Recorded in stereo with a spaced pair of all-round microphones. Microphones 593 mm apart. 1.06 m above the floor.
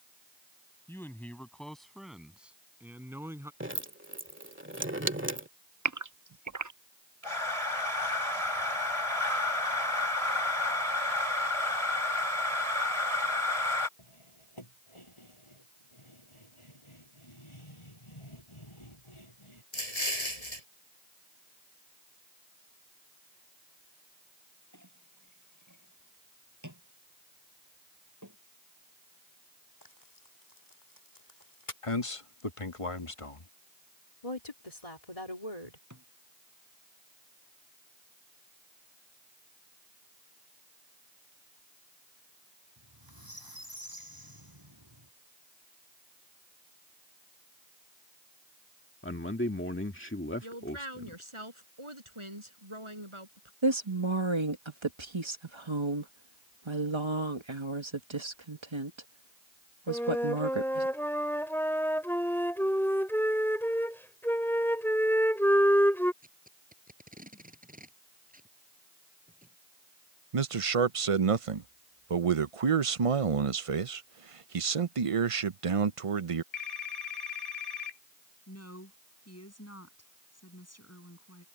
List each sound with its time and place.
0.9 s a man speaking: 5° left (ahead or behind); by 3.5 s 5° right (ahead or behind)
3.6 s dripping: 20° right (ahead or behind)
5.8 s a gasp: 30° right (ahead or behind)
7.2 s breathing: 65° right (ahead or behind)
14.0 s cutlery clinking: 55° left (ahead or behind)
19.7 s an explosion: 85° left
24.7 s a clink: 30° right (ahead or behind)
29.8 s frying: 35° left (ahead or behind)
31.8 s a man speaking: 60° left (ahead or behind)
34.2 s a woman speaking: 75° left (ahead or behind)
35.9 s a thud: 30° right (ahead or behind)
42.8 s a squeak: 35° right (ahead or behind)
49.0 s a man speaking: 20° left (ahead or behind)
50.4 s a woman speaking: 55° right (ahead or behind)
53.6 s a woman speaking: 50° right (ahead or behind)
59.9 s a flute: 5° left (ahead or behind)
66.2 s tape being pulled: 15° right (ahead or behind)
70.3 s a man speaking: 65° right (ahead or behind)
76.5 s a phone ringing: 85° left
78.5 s a woman speaking: 25° left (ahead or behind)